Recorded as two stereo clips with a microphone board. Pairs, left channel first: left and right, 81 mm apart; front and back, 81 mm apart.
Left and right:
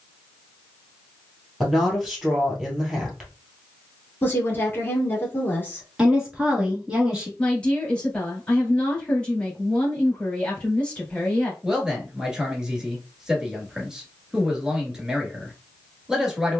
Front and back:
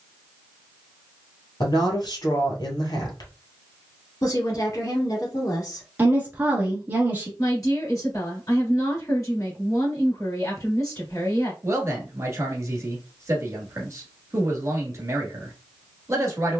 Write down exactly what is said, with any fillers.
A knot of straw in the hat. Pussy went after him nevertheless, and Miss Polly, young as she— My dear Isabella, I have not heard you make one inquiry after Mister Perry yet. Well then, my charming Zizi, said the young prince, who was longing to marry her, let us ride away.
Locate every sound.
1.6 s a woman speaking: 5° right, 2.0 m
4.2 s a woman speaking: 35° left, 2.0 m
6.0 s a woman speaking: 160° right, 1.1 m
7.4 s a woman speaking: 20° left, 2.5 m
11.6 s a man speaking: 170° right, 1.4 m